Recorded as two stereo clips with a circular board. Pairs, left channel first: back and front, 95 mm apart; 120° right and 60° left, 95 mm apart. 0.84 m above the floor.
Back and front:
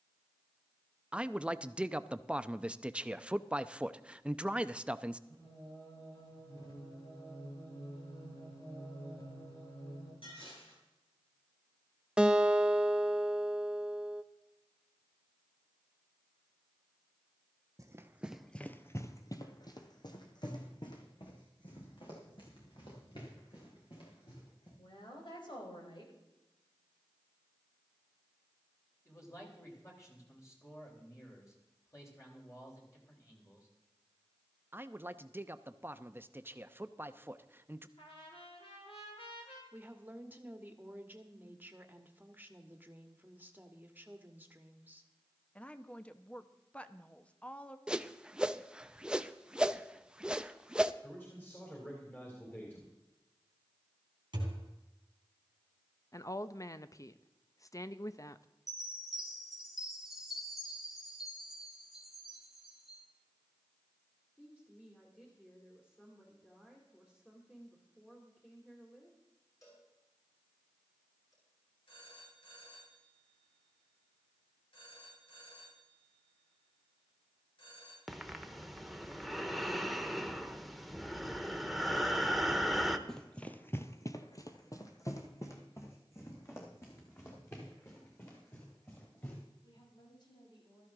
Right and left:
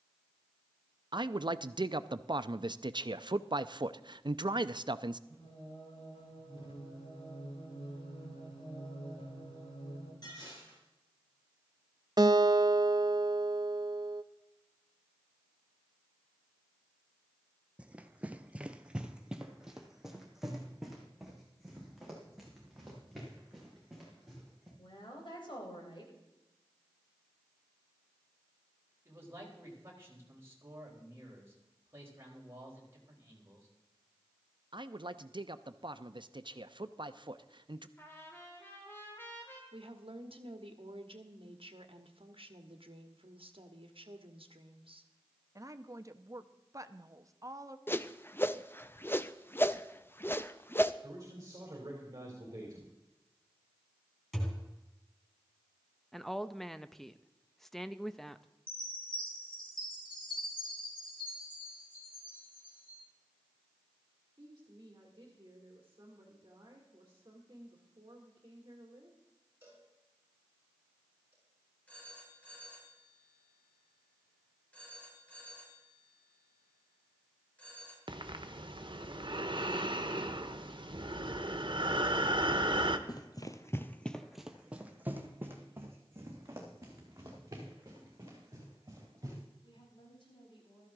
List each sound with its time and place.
1.1 s a man speaking: 75° left, 0.5 m
5.3 s singing: 135° right, 8 m
10.2 s dishes clattering: 160° right, 8 m
12.2 s a guitar: 75° left, 0.5 m
17.8 s running footsteps: 10° right, 0.9 m; by 24.7 s 150° left, 7 m
24.8 s a woman speaking: 150° right, 4.5 m
29.1 s a man speaking: 125° left, 4 m
34.7 s a man speaking: 60° left, 0.7 m
38.0 s a trumpet: 175° left, 3.5 m
39.7 s a woman speaking: 70° left, 1.5 m
45.5 s a woman speaking: 105° left, 0.8 m
47.9 s a whoosh: 75° right, 0.5 m
51.0 s a man speaking: 110° left, 3.5 m
54.3 s a thud: 35° right, 3 m
56.1 s a woman speaking: 155° left, 0.6 m
58.7 s a chime: 90° right, 4 m
64.4 s a woman speaking: 110° left, 3 m
69.6 s a cowbell: 125° left, 6.5 m
71.9 s a phone ringing: 165° left, 5 m
78.1 s breathing: 90° left, 1.0 m
83.1 s running footsteps: 95° right, 1.2 m; by 89.4 s 115° left, 7 m
89.6 s a woman speaking: 145° right, 7.5 m